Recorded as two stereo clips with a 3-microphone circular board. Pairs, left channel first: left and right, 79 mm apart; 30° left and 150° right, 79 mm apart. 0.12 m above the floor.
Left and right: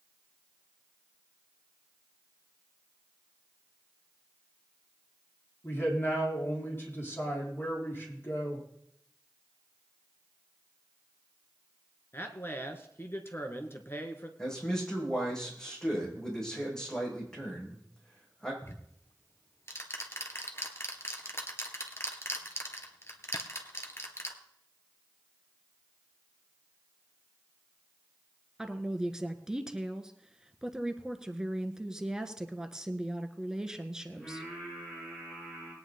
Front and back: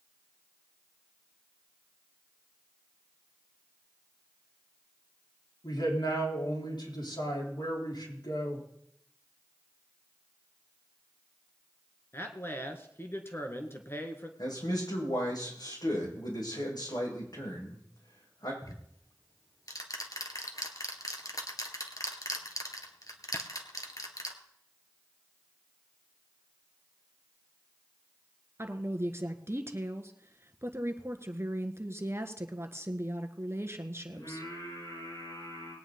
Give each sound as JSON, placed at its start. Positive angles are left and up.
{"t": 5.6, "sound": "a man speaking", "azimuth_deg": 30, "distance_m": 5.0}
{"t": 12.1, "sound": "a man speaking", "azimuth_deg": 60, "distance_m": 2.0}
{"t": 14.4, "sound": "a man speaking", "azimuth_deg": 10, "distance_m": 6.0}
{"t": 18.6, "sound": "ticking", "azimuth_deg": 45, "distance_m": 1.8}
{"t": 23.3, "sound": "tapping", "azimuth_deg": 70, "distance_m": 1.0}
{"t": 28.6, "sound": "a woman speaking", "azimuth_deg": -165, "distance_m": 1.4}
{"t": 34.1, "sound": "singing", "azimuth_deg": 10, "distance_m": 9.5}